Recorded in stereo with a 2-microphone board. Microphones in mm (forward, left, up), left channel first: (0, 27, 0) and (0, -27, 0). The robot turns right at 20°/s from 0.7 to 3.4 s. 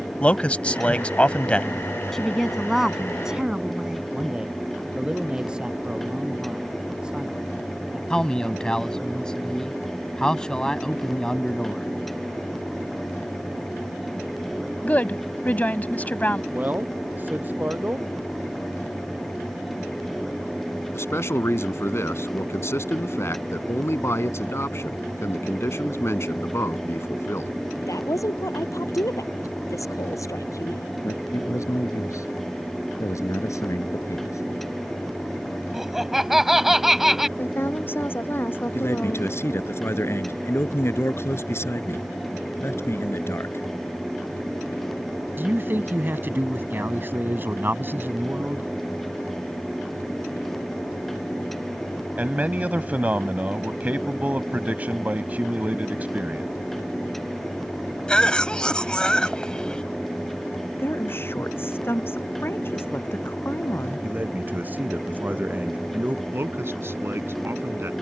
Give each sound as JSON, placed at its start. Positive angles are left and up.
{"t": 0.2, "sound": "a man speaking", "side_deg": 25}
{"t": 2.1, "sound": "a woman speaking", "side_deg": 10}
{"t": 4.1, "sound": "a man speaking", "side_deg": -15}
{"t": 8.1, "sound": "a man speaking", "side_deg": 15}
{"t": 14.8, "sound": "a woman speaking", "side_deg": 30}
{"t": 16.5, "sound": "a man speaking", "side_deg": -35}
{"t": 20.9, "sound": "a man speaking", "side_deg": 55}
{"t": 27.8, "sound": "a woman speaking", "side_deg": 75}
{"t": 31.0, "sound": "a man speaking", "side_deg": 70}
{"t": 35.7, "sound": "laughter", "side_deg": -5}
{"t": 37.4, "sound": "a woman speaking", "side_deg": 40}
{"t": 38.7, "sound": "a man speaking", "side_deg": 50}
{"t": 45.4, "sound": "a man speaking", "side_deg": -40}
{"t": 52.2, "sound": "a man speaking", "side_deg": -30}
{"t": 58.1, "sound": "a cough", "side_deg": 15}
{"t": 60.8, "sound": "a woman speaking", "side_deg": 45}
{"t": 64.0, "sound": "a man speaking", "side_deg": -30}
{"t": 66.3, "sound": "a man speaking", "side_deg": -50}